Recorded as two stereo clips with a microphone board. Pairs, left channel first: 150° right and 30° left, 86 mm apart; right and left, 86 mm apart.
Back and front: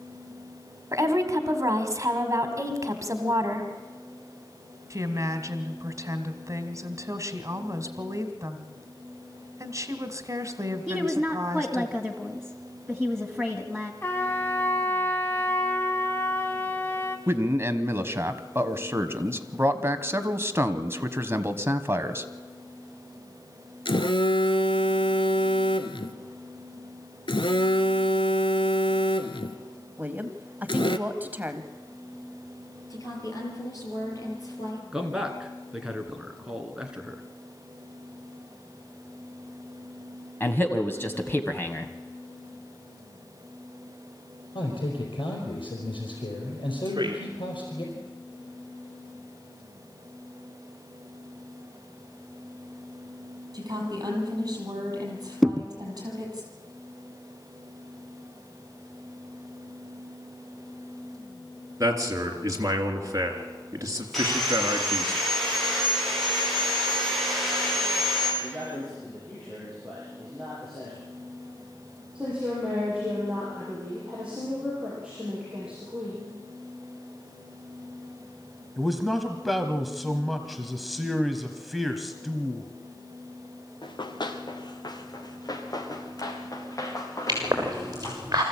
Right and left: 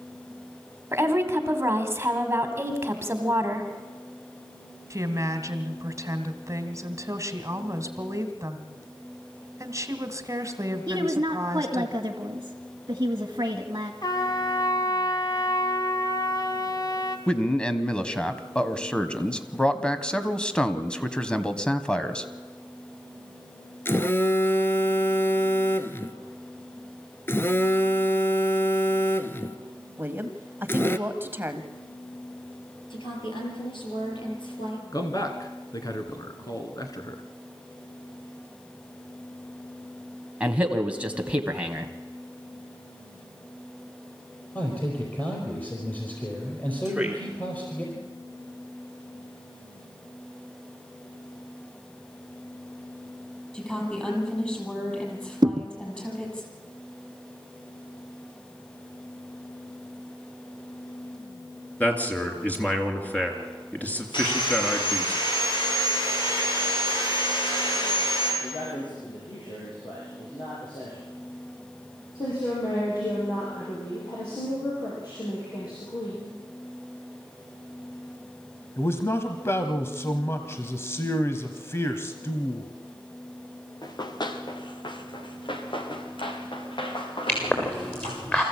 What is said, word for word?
For every cup of rice, have about eight cups of water. She imagined and pretended things until she almost believed them. And she would scarcely have Peter been surprised. Peter was not quite like other boys, but he was afraid at last. Whiddon and Millishap, our surgeons, brought back several stones which resembled sapphires. William, I think you ought to turn. Do you count the unfinished word in its flight? Come back, the caterpillar called after her. And Hitler was just a paper hanger. I take it kindly, said Missus Carey, and so you keep us together. Do you count the unfinished word in its flight until it's... That, sir, is my own affair. It is sufficient that I do. Regards to the future, this question is not essential. Since your marriage, you have not, I believe, had a single reproach to make against the Queen. It was not a battle so much as a series of fierce duels.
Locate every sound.
0.9 s a woman speaking: 50° left, 1.9 m
4.9 s a woman speaking: 60° left, 1.8 m
10.9 s a woman speaking: 120° left, 1.6 m
14.0 s a trumpet: 95° right, 1.9 m
17.3 s a man speaking: 15° right, 1.2 m
23.9 s a phone buzzing: 150° right, 1.0 m
30.0 s a woman speaking: 65° left, 1.5 m
32.9 s a woman speaking: 105° right, 6 m
34.9 s a man speaking: 50° right, 2.5 m
40.4 s a man speaking: 160° left, 1.4 m
44.5 s a man speaking: 160° right, 5 m
46.9 s a man speaking: 5° left, 2.5 m
53.5 s a woman speaking: 15° right, 7.5 m
55.4 s a thud: 125° left, 0.5 m
61.8 s a man speaking: 20° right, 3.5 m
64.1 s sawing: 60° right, 8.5 m
68.4 s a man speaking: 70° right, 7 m
72.2 s a woman speaking: 50° right, 6.5 m
78.8 s a man speaking: 60° right, 1.2 m
83.8 s running footsteps: 130° right, 3 m; by 88.2 s 100° right, 7 m
87.3 s a pop: 20° right, 7 m